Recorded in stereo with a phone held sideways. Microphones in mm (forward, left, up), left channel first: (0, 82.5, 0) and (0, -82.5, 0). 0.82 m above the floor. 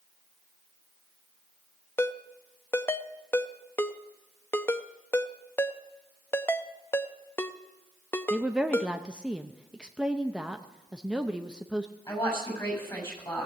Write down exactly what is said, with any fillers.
They were very glad to see him, explaining that, as nobody was supposed to... I watched the great French clock.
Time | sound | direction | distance
2.0 | a ringtone | 15° left (ahead or behind) | 0.6 m
8.3 | a woman speaking | 5° right (ahead or behind) | 0.6 m
12.1 | a woman speaking | 15° left (ahead or behind) | 6 m